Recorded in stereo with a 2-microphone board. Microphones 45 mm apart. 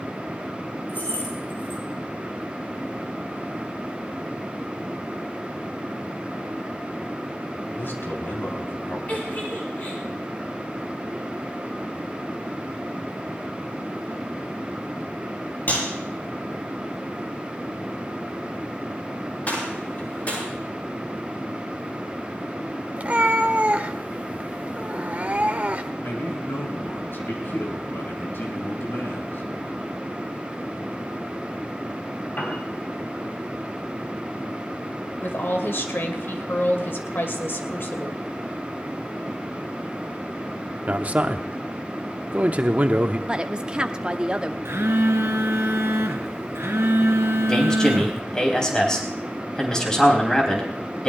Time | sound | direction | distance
0.9 | keys jangling | 50° left (ahead or behind) | 5 m
7.8 | a man speaking | 55° left (ahead or behind) | 3 m
9.1 | a giggle | 35° left (ahead or behind) | 7 m
15.7 | a clap | 40° left (ahead or behind) | 9.5 m
19.5 | a gunshot | 35° left (ahead or behind) | 9 m
23.0 | a cat meowing | 35° right (ahead or behind) | 1.0 m
26.0 | a man speaking | 60° left (ahead or behind) | 4 m
32.4 | a piano | 45° left (ahead or behind) | 5 m
35.2 | a woman speaking | 55° left (ahead or behind) | 2 m
40.9 | a man speaking | 35° right (ahead or behind) | 0.9 m
43.3 | a woman speaking | 25° right (ahead or behind) | 0.8 m
44.6 | a phone buzzing | 75° right (ahead or behind) | 1.9 m
47.5 | a man speaking | 15° left (ahead or behind) | 4 m